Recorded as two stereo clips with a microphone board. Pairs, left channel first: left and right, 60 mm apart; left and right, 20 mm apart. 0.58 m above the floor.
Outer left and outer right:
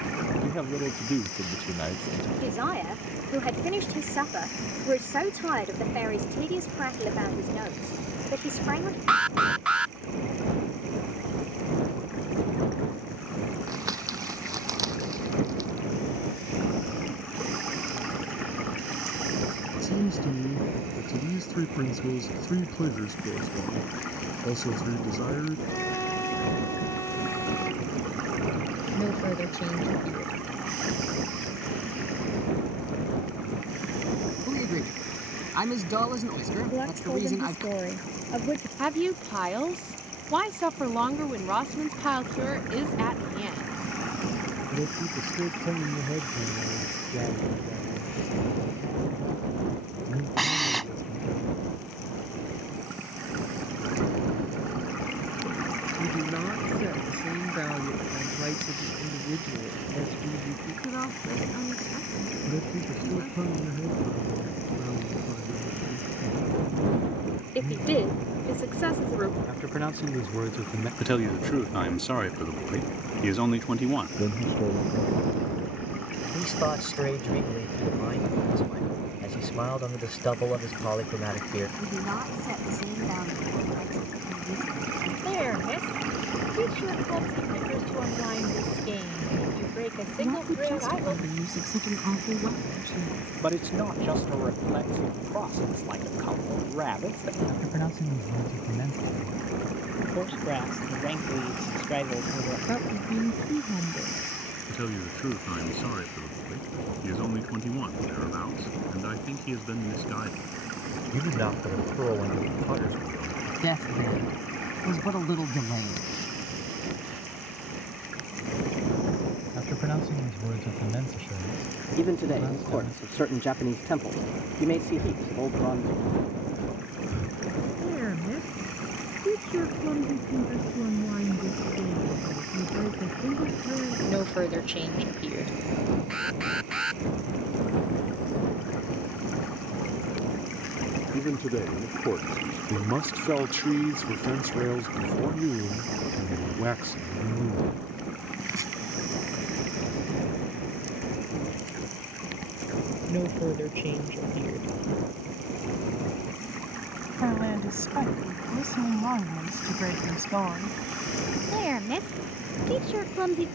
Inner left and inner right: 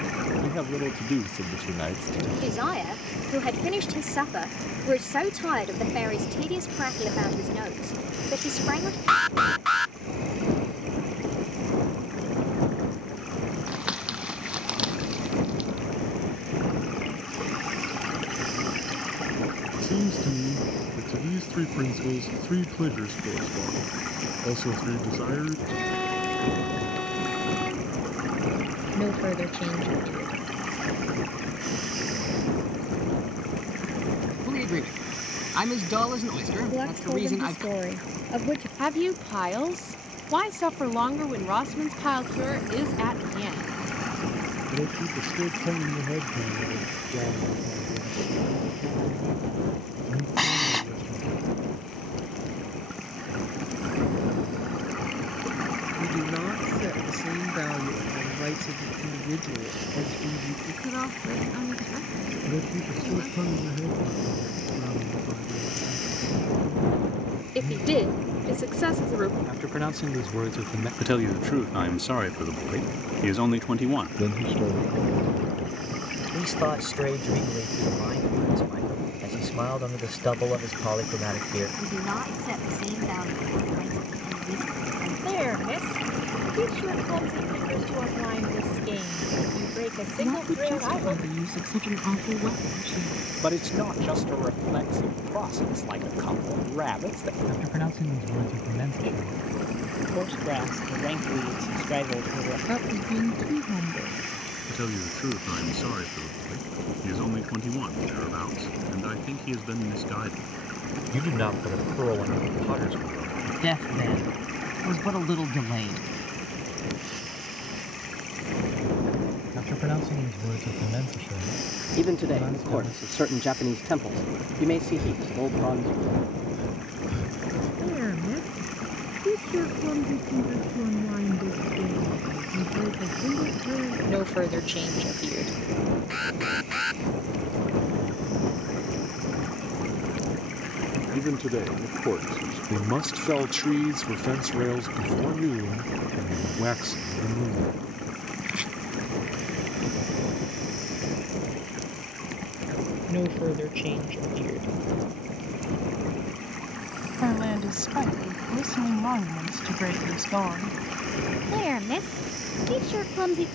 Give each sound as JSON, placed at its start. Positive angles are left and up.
{"t": 0.4, "sound": "a man speaking", "side_deg": 20}
{"t": 2.4, "sound": "a man speaking", "side_deg": -40}
{"t": 9.1, "sound": "an alarm", "side_deg": -20}
{"t": 13.7, "sound": "crumpling", "side_deg": -75}
{"t": 19.8, "sound": "a man speaking", "side_deg": 80}
{"t": 25.7, "sound": "a violin", "side_deg": 55}
{"t": 28.9, "sound": "a woman speaking", "side_deg": 75}
{"t": 34.5, "sound": "a man speaking", "side_deg": -65}
{"t": 36.7, "sound": "a woman speaking", "side_deg": 40}
{"t": 38.8, "sound": "a woman speaking", "side_deg": -15}
{"t": 44.7, "sound": "a man speaking", "side_deg": -60}
{"t": 50.4, "sound": "a drill", "side_deg": 0}
{"t": 56.0, "sound": "a woman speaking", "side_deg": -20}
{"t": 60.8, "sound": "a woman speaking", "side_deg": 60}
{"t": 62.5, "sound": "a man speaking", "side_deg": -30}
{"t": 67.5, "sound": "a woman speaking", "side_deg": 30}
{"t": 69.5, "sound": "a man speaking", "side_deg": -30}
{"t": 71.0, "sound": "a man speaking", "side_deg": 10}
{"t": 74.2, "sound": "a man speaking", "side_deg": 45}
{"t": 76.3, "sound": "a man speaking", "side_deg": 15}
{"t": 81.8, "sound": "a woman speaking", "side_deg": -60}
{"t": 85.2, "sound": "a woman speaking", "side_deg": 15}
{"t": 90.2, "sound": "a woman speaking", "side_deg": -80}
{"t": 93.4, "sound": "a man speaking", "side_deg": -30}
{"t": 97.5, "sound": "a man speaking", "side_deg": 75}
{"t": 100.2, "sound": "a man speaking", "side_deg": 15}
{"t": 102.7, "sound": "a woman speaking", "side_deg": 35}
{"t": 104.7, "sound": "a man speaking", "side_deg": 25}
{"t": 111.1, "sound": "a man speaking", "side_deg": -55}
{"t": 113.6, "sound": "a woman speaking", "side_deg": 80}
{"t": 119.5, "sound": "a man speaking", "side_deg": -10}
{"t": 122.0, "sound": "a man speaking", "side_deg": 40}
{"t": 125.0, "sound": "breathing", "side_deg": -45}
{"t": 127.8, "sound": "a woman speaking", "side_deg": -10}
{"t": 134.1, "sound": "a woman speaking", "side_deg": -15}
{"t": 136.1, "sound": "an alarm", "side_deg": -10}
{"t": 141.1, "sound": "a man speaking", "side_deg": 45}
{"t": 142.7, "sound": "a man speaking", "side_deg": -35}
{"t": 148.4, "sound": "chopping", "side_deg": -70}
{"t": 153.1, "sound": "a woman speaking", "side_deg": -35}
{"t": 157.2, "sound": "a woman speaking", "side_deg": -45}
{"t": 161.5, "sound": "a woman speaking", "side_deg": -20}